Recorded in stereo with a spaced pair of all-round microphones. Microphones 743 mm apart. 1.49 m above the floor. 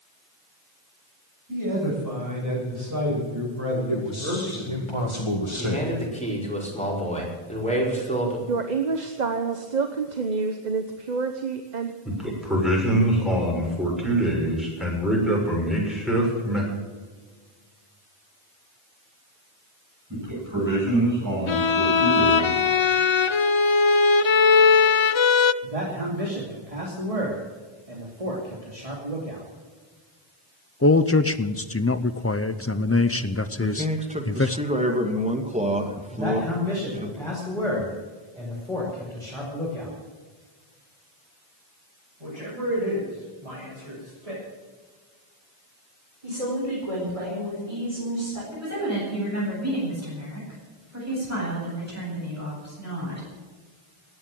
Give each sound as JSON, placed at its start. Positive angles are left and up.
{"t": 1.5, "sound": "a man speaking", "side_deg": -30, "distance_m": 8.5}
{"t": 3.9, "sound": "a man speaking", "side_deg": 45, "distance_m": 2.0}
{"t": 5.6, "sound": "a man speaking", "side_deg": 10, "distance_m": 5.0}
{"t": 8.5, "sound": "a woman speaking", "side_deg": -80, "distance_m": 1.2}
{"t": 12.1, "sound": "a man speaking", "side_deg": 0, "distance_m": 6.0}
{"t": 20.1, "sound": "a man speaking", "side_deg": -25, "distance_m": 10.0}
{"t": 21.5, "sound": "a violin", "side_deg": 45, "distance_m": 0.5}
{"t": 25.6, "sound": "a man speaking", "side_deg": -55, "distance_m": 2.5}
{"t": 30.8, "sound": "a man speaking", "side_deg": 20, "distance_m": 0.6}
{"t": 33.6, "sound": "a man speaking", "side_deg": -10, "distance_m": 2.0}
{"t": 36.1, "sound": "a man speaking", "side_deg": 5, "distance_m": 5.5}
{"t": 42.2, "sound": "a man speaking", "side_deg": -50, "distance_m": 8.0}
{"t": 46.2, "sound": "a woman speaking", "side_deg": -50, "distance_m": 5.0}
{"t": 48.5, "sound": "a woman speaking", "side_deg": -20, "distance_m": 9.0}